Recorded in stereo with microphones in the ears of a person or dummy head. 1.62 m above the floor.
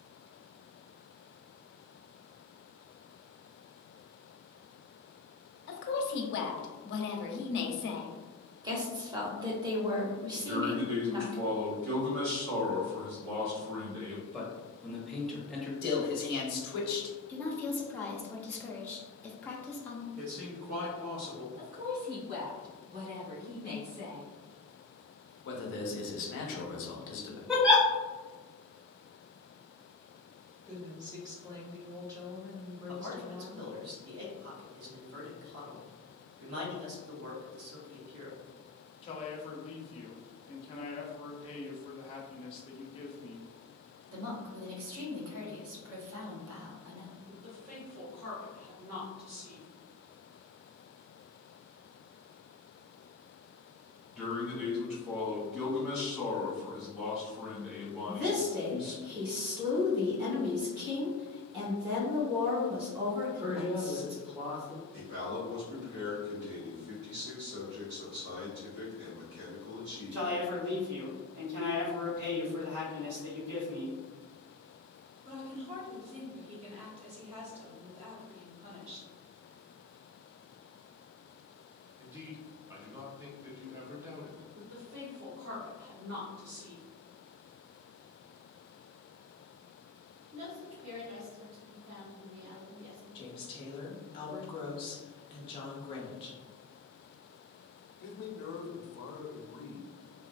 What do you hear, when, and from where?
5.7 s a woman speaking: 60° left (ahead or behind), 0.7 m
8.6 s a woman speaking: 20° right (ahead or behind), 0.6 m
10.4 s a man speaking: 65° right (ahead or behind), 1.1 m
14.3 s a man speaking: centre (ahead or behind), 0.9 m
15.8 s a man speaking: 55° left (ahead or behind), 0.8 m
17.3 s a woman speaking: 10° left (ahead or behind), 0.6 m
20.2 s a man speaking: 60° right (ahead or behind), 0.8 m
21.6 s a woman speaking: 45° right (ahead or behind), 1.0 m
25.4 s a man speaking: 60° left (ahead or behind), 0.8 m
27.5 s a giggle: 5° right (ahead or behind), 0.9 m
30.7 s a woman speaking: 20° right (ahead or behind), 0.9 m
32.9 s a man speaking: 65° right (ahead or behind), 0.9 m
39.0 s a man speaking: 30° left (ahead or behind), 0.7 m
44.1 s a woman speaking: 65° right (ahead or behind), 0.9 m
47.3 s a woman speaking: 20° right (ahead or behind), 0.7 m
54.1 s a man speaking: centre (ahead or behind), 0.8 m
58.0 s a woman speaking: 20° right (ahead or behind), 1.1 m
63.4 s a man speaking: 35° right (ahead or behind), 1.2 m
64.9 s a man speaking: 75° right (ahead or behind), 1.2 m
70.1 s a man speaking: 85° right, 1.7 m
75.2 s a woman speaking: 35° right (ahead or behind), 1.2 m
82.0 s a man speaking: 15° right (ahead or behind), 0.9 m
84.5 s a woman speaking: 70° right (ahead or behind), 0.8 m
90.3 s a woman speaking: 40° right (ahead or behind), 0.7 m
93.2 s a woman speaking: 30° left (ahead or behind), 0.6 m
98.0 s a man speaking: 70° left (ahead or behind), 0.7 m